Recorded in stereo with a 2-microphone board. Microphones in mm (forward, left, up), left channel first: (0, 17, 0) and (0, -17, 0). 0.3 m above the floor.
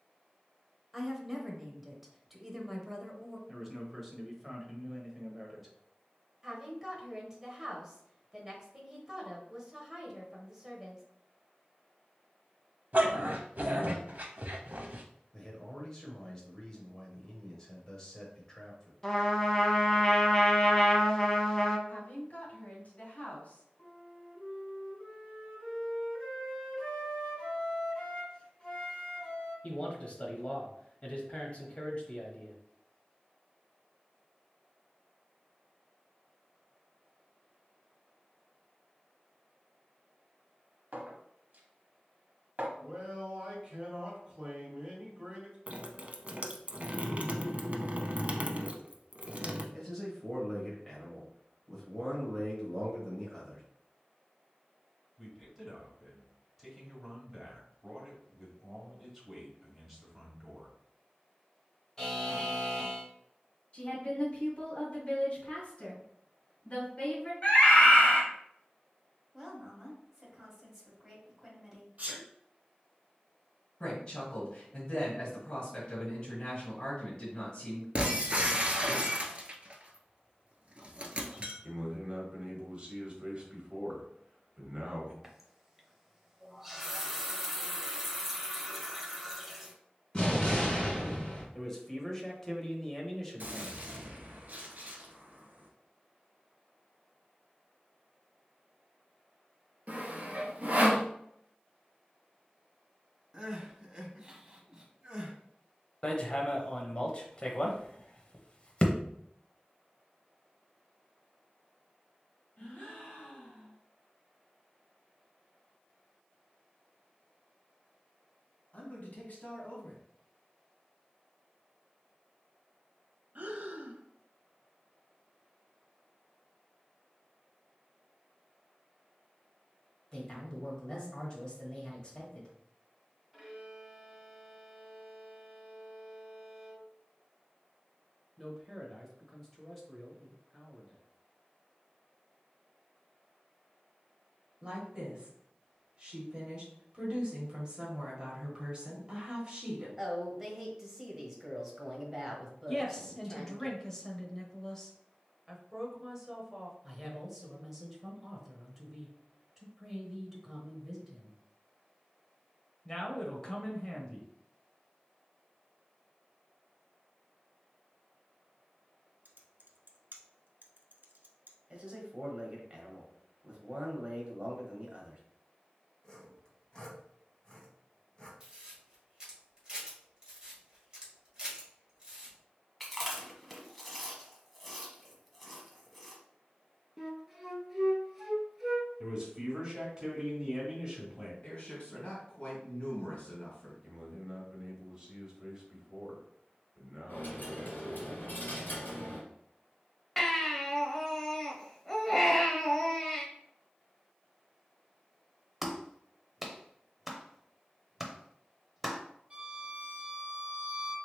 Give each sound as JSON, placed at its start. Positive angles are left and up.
{"t": 0.9, "sound": "a woman speaking", "side_deg": 0, "distance_m": 0.9}
{"t": 3.5, "sound": "a man speaking", "side_deg": 0, "distance_m": 1.1}
{"t": 6.4, "sound": "a woman speaking", "side_deg": -15, "distance_m": 1.1}
{"t": 12.9, "sound": "a dog barking", "side_deg": -60, "distance_m": 0.7}
{"t": 15.3, "sound": "a man speaking", "side_deg": 20, "distance_m": 0.9}
{"t": 19.0, "sound": "a trumpet", "side_deg": 15, "distance_m": 0.6}
{"t": 21.9, "sound": "a woman speaking", "side_deg": 50, "distance_m": 2.0}
{"t": 23.8, "sound": "a flute", "side_deg": 25, "distance_m": 2.5}
{"t": 29.6, "sound": "a man speaking", "side_deg": 40, "distance_m": 1.2}
{"t": 40.9, "sound": "a clink", "side_deg": -60, "distance_m": 0.8}
{"t": 42.8, "sound": "a man speaking", "side_deg": -20, "distance_m": 1.5}
{"t": 45.7, "sound": "dripping", "side_deg": -45, "distance_m": 0.6}
{"t": 49.7, "sound": "a man speaking", "side_deg": 0, "distance_m": 1.3}
{"t": 55.2, "sound": "a man speaking", "side_deg": 5, "distance_m": 1.8}
{"t": 62.0, "sound": "a buzzer", "side_deg": 20, "distance_m": 1.2}
{"t": 63.7, "sound": "a woman speaking", "side_deg": 35, "distance_m": 1.9}
{"t": 67.4, "sound": "a scream", "side_deg": 45, "distance_m": 1.5}
{"t": 69.3, "sound": "a woman speaking", "side_deg": -5, "distance_m": 1.6}
{"t": 72.0, "sound": "a sneeze", "side_deg": -50, "distance_m": 2.0}
{"t": 73.8, "sound": "a woman speaking", "side_deg": 30, "distance_m": 1.4}
{"t": 78.0, "sound": "breaking glass", "side_deg": -40, "distance_m": 0.8}
{"t": 81.6, "sound": "a man speaking", "side_deg": -35, "distance_m": 1.3}
{"t": 85.2, "sound": "a running tap", "side_deg": -5, "distance_m": 0.6}
{"t": 90.1, "sound": "an explosion", "side_deg": 30, "distance_m": 2.0}
{"t": 91.5, "sound": "a man speaking", "side_deg": 15, "distance_m": 0.9}
{"t": 93.4, "sound": "a gunshot", "side_deg": -60, "distance_m": 1.2}
{"t": 99.9, "sound": "sawing", "side_deg": -50, "distance_m": 1.1}
{"t": 103.3, "sound": "crying", "side_deg": -25, "distance_m": 0.8}
{"t": 106.0, "sound": "hammering", "side_deg": 35, "distance_m": 0.7}
{"t": 112.6, "sound": "a gasp", "side_deg": 40, "distance_m": 2.0}
{"t": 118.7, "sound": "a man speaking", "side_deg": 55, "distance_m": 1.8}
{"t": 123.3, "sound": "breathing", "side_deg": -55, "distance_m": 0.5}
{"t": 130.1, "sound": "a man speaking", "side_deg": 30, "distance_m": 1.3}
{"t": 133.3, "sound": "a violin", "side_deg": -5, "distance_m": 1.3}
{"t": 138.4, "sound": "a man speaking", "side_deg": 10, "distance_m": 0.9}
{"t": 144.6, "sound": "a woman speaking", "side_deg": -30, "distance_m": 1.5}
{"t": 150.0, "sound": "a woman speaking", "side_deg": -10, "distance_m": 1.2}
{"t": 152.7, "sound": "a woman speaking", "side_deg": 15, "distance_m": 0.9}
{"t": 155.5, "sound": "a woman speaking", "side_deg": -10, "distance_m": 0.9}
{"t": 156.8, "sound": "a man speaking", "side_deg": -5, "distance_m": 1.2}
{"t": 162.8, "sound": "a man speaking", "side_deg": 25, "distance_m": 1.0}
{"t": 169.2, "sound": "typing on a keyboard", "side_deg": -85, "distance_m": 0.7}
{"t": 171.7, "sound": "a man speaking", "side_deg": -40, "distance_m": 1.2}
{"t": 176.0, "sound": "sawing", "side_deg": 30, "distance_m": 1.3}
{"t": 178.4, "sound": "a camera shutter", "side_deg": -20, "distance_m": 1.7}
{"t": 182.8, "sound": "chewing", "side_deg": 5, "distance_m": 1.0}
{"t": 187.0, "sound": "a flute", "side_deg": -10, "distance_m": 0.7}
{"t": 189.0, "sound": "a man speaking", "side_deg": -25, "distance_m": 1.8}
{"t": 191.4, "sound": "a man speaking", "side_deg": 40, "distance_m": 2.0}
{"t": 193.8, "sound": "a man speaking", "side_deg": -20, "distance_m": 1.5}
{"t": 197.1, "sound": "a dropped coin", "side_deg": 75, "distance_m": 1.7}
{"t": 200.2, "sound": "a baby crying", "side_deg": 10, "distance_m": 0.8}
{"t": 205.6, "sound": "a clap", "side_deg": -5, "distance_m": 0.7}
{"t": 209.3, "sound": "a violin", "side_deg": -45, "distance_m": 1.4}